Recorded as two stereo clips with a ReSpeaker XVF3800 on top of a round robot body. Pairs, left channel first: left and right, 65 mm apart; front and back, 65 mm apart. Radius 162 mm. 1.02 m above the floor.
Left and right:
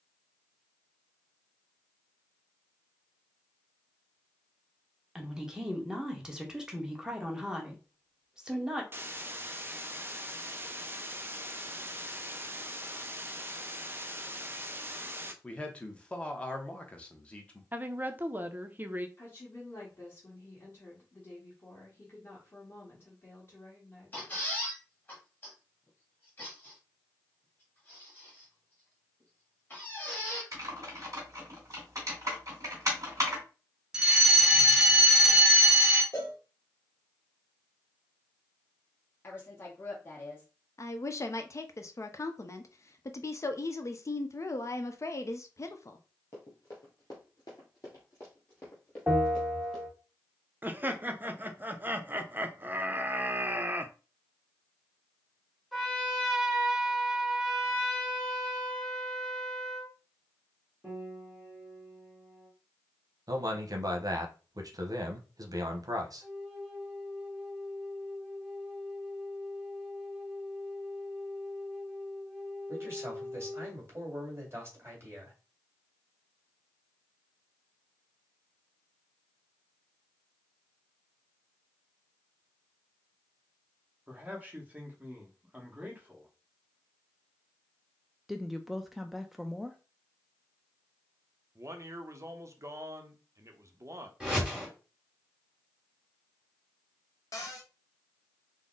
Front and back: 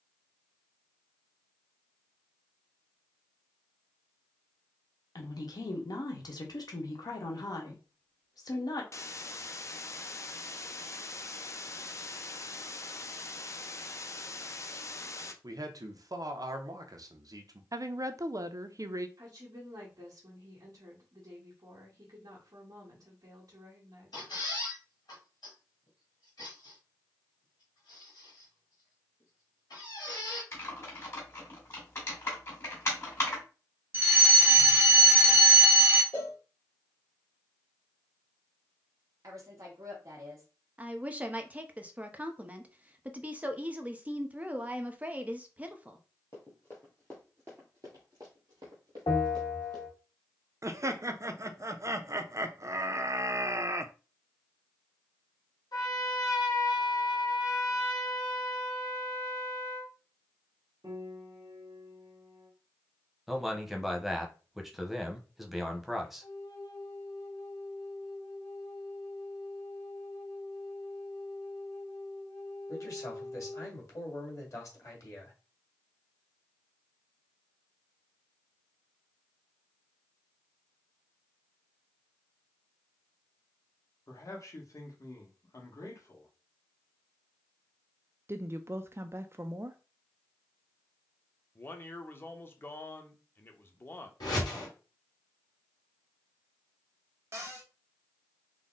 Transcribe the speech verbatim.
And when he came nigh to Sir Tristram he cried on high, Sir Knight, we had to thaw our moccasins each. Having read the letter, he read. Had she been like this when he entered the day before, he could not for a moment have failed to recognize her. Ever since I grew up, that is. I wish I might take this for a compliment, but to be so easily seen through, I am afraid, is pitiful. No money can buy that, which to them is beyond price. Rid yourself of this I am a poor worm in the dust idea. Perhaps you think me ungrateful. Didn't you both come back for more? One ear was almost gone, and it was blunt.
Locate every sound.
5.2 s a woman speaking: 10° right, 1.2 m
8.9 s a hiss: 35° right, 0.6 m
15.4 s a man speaking: 160° left, 0.8 m
17.7 s a woman speaking: 150° right, 0.5 m
19.2 s a woman speaking: 145° left, 1.4 m
24.1 s a squeak: 25° left, 1.1 m
30.5 s typing on a keyboard: 50° right, 1.9 m
33.9 s a fire alarm: 165° right, 1.5 m
36.1 s a cowbell: 40° left, 0.8 m
39.2 s a woman speaking: 145° left, 1.2 m
40.8 s a woman speaking: 115° left, 0.7 m
46.3 s running footsteps: 45° left, 1.2 m; by 49.9 s 175° left, 1.9 m
49.1 s a bell: 15° right, 1.8 m
50.6 s laughter: 150° right, 0.6 m
55.7 s a trumpet: 5° right, 1.7 m
60.8 s a piano: straight behind, 0.8 m
63.3 s a man speaking: 95° right, 0.9 m
66.2 s a flute: 15° right, 2 m
72.7 s a man speaking: 40° right, 1.9 m
84.1 s a man speaking: 30° right, 1.5 m
88.3 s a woman speaking: 175° right, 0.5 m
91.5 s a man speaking: 55° right, 0.9 m
94.2 s a whoosh: 15° right, 1.8 m
97.3 s a cupboard door: 130° left, 0.6 m